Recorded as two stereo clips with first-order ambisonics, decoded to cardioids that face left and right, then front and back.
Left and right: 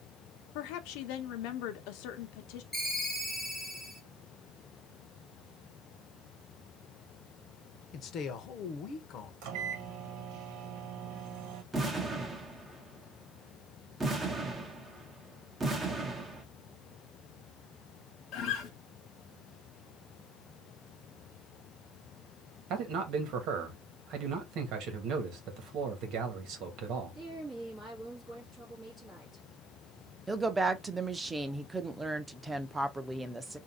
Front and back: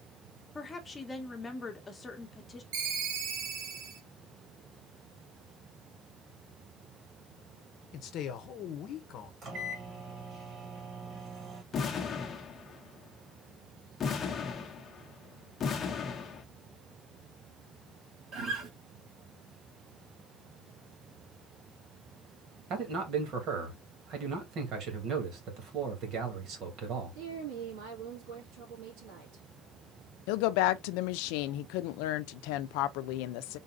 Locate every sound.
0.6 s a woman speaking: 75° left, 0.9 m
2.7 s a ringtone: 175° left, 1.4 m
7.9 s a man speaking: 40° left, 0.8 m
9.4 s a microwave: 120° right, 1.3 m
11.7 s an explosion: 30° right, 0.8 m
18.3 s a guitar: 130° left, 1.3 m
22.7 s a man speaking: 130° right, 1.6 m
27.1 s a woman speaking: 165° right, 2 m
30.3 s a woman speaking: 10° right, 0.5 m